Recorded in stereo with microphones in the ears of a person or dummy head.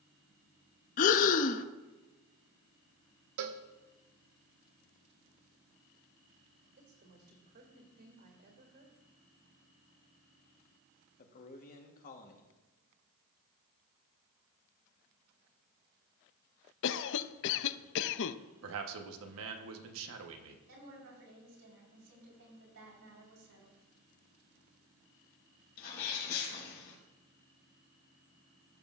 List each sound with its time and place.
1.0 s breathing: 45° left (ahead or behind), 0.5 m
3.4 s a cowbell: 65° right (ahead or behind), 0.7 m
6.8 s a woman speaking: 50° right (ahead or behind), 2.5 m
11.2 s a man speaking: 45° left (ahead or behind), 1.2 m
16.8 s a cough: 65° left (ahead or behind), 0.5 m
18.6 s a man speaking: 80° right, 1.1 m
20.7 s a woman speaking: 85° right, 4.5 m
25.8 s a sneeze: 60° left (ahead or behind), 4.5 m